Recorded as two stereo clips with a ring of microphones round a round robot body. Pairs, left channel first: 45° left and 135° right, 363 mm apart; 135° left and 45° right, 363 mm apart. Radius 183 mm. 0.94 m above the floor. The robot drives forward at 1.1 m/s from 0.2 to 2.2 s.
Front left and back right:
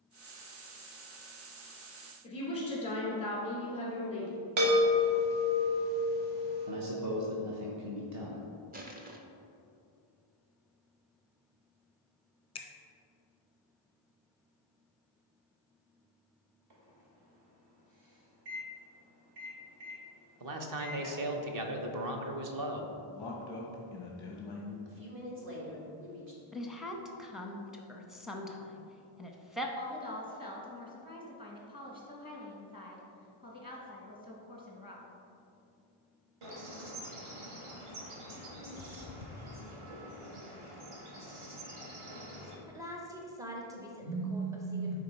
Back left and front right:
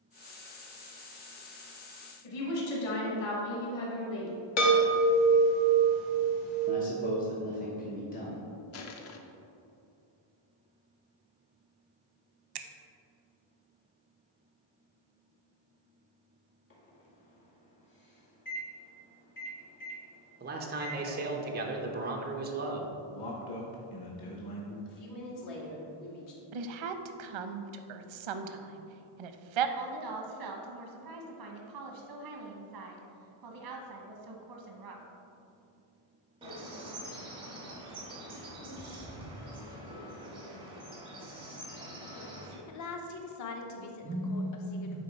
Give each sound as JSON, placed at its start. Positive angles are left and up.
{"t": 2.2, "sound": "a woman speaking", "azimuth_deg": 120, "distance_m": 2.5}
{"t": 4.6, "sound": "a chime", "azimuth_deg": -175, "distance_m": 1.5}
{"t": 6.7, "sound": "a man speaking", "azimuth_deg": -160, "distance_m": 1.0}
{"t": 8.7, "sound": "crushing", "azimuth_deg": 170, "distance_m": 0.6}
{"t": 12.6, "sound": "a finger snap", "azimuth_deg": -30, "distance_m": 0.6}
{"t": 16.7, "sound": "a microwave", "azimuth_deg": -165, "distance_m": 1.7}
{"t": 20.4, "sound": "a man speaking", "azimuth_deg": -105, "distance_m": 0.9}
{"t": 23.1, "sound": "a man speaking", "azimuth_deg": 125, "distance_m": 1.0}
{"t": 24.9, "sound": "a woman speaking", "azimuth_deg": 170, "distance_m": 1.9}
{"t": 26.5, "sound": "a woman speaking", "azimuth_deg": -45, "distance_m": 0.7}
{"t": 29.8, "sound": "a woman speaking", "azimuth_deg": -60, "distance_m": 1.3}
{"t": 36.4, "sound": "a bird", "azimuth_deg": -120, "distance_m": 1.3}
{"t": 42.7, "sound": "a woman speaking", "azimuth_deg": 145, "distance_m": 0.7}
{"t": 44.0, "sound": "a phone buzzing", "azimuth_deg": -130, "distance_m": 1.5}